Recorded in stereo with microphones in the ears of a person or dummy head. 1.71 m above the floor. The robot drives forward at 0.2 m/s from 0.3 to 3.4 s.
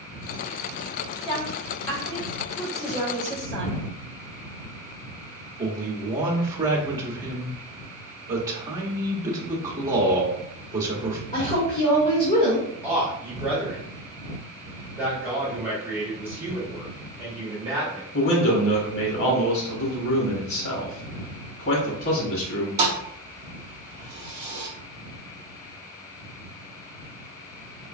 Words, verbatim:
Yeah, I think Portugal is a sign. Only one fragment of him, a tiny bit of a claw, was ever. I hope he always will. Ah, ye brethren, that god whom I created was human work and human maddening. The window nook made almost a little room in itself, quite the pleasantest room.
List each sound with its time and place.
1.2 s a woman speaking: 20° left (ahead or behind), 1.5 m; by 3.9 s 15° left (ahead or behind), 1.9 m
5.6 s a man speaking: 20° right (ahead or behind), 1.1 m
11.3 s a woman speaking: 30° left (ahead or behind), 1.7 m
12.8 s a man speaking: 10° right (ahead or behind), 1.6 m
18.1 s a man speaking: 55° left (ahead or behind), 1.0 m
22.8 s a thud: 20° right (ahead or behind), 1.2 m